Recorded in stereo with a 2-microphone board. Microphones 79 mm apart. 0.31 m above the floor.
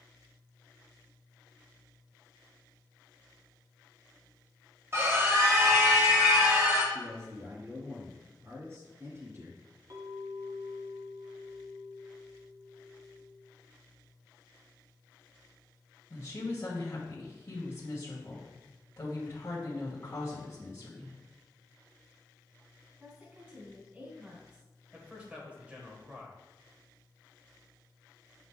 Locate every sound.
4.9 s a scream: 35° right (ahead or behind), 1.5 m
6.9 s a man speaking: 30° right (ahead or behind), 3 m
9.9 s a clink: 50° right (ahead or behind), 1.3 m
16.1 s a woman speaking: 35° left (ahead or behind), 1.6 m
23.0 s a woman speaking: 30° right (ahead or behind), 2.5 m
24.9 s a man speaking: 15° right (ahead or behind), 1.4 m